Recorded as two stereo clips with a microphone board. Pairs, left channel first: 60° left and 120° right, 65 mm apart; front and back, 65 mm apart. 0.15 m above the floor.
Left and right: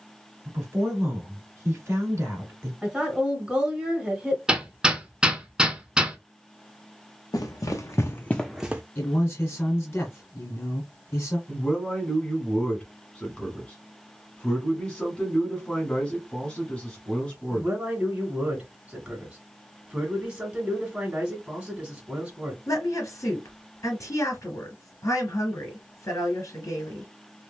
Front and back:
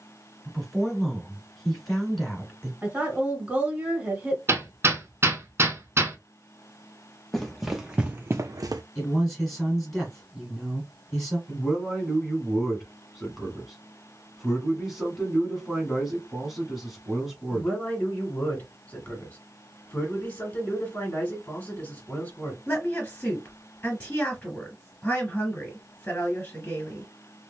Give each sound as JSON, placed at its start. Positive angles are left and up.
{"t": 0.5, "sound": "a woman speaking", "azimuth_deg": -85, "distance_m": 1.7}
{"t": 2.8, "sound": "a woman speaking", "azimuth_deg": -170, "distance_m": 1.3}
{"t": 4.5, "sound": "hammering", "azimuth_deg": 170, "distance_m": 0.7}
{"t": 7.3, "sound": "running footsteps", "azimuth_deg": 85, "distance_m": 0.9}
{"t": 8.9, "sound": "a man speaking", "azimuth_deg": 90, "distance_m": 2.0}
{"t": 11.5, "sound": "a man speaking", "azimuth_deg": 100, "distance_m": 1.4}
{"t": 17.5, "sound": "a man speaking", "azimuth_deg": -55, "distance_m": 2.0}
{"t": 22.7, "sound": "a woman speaking", "azimuth_deg": 60, "distance_m": 2.0}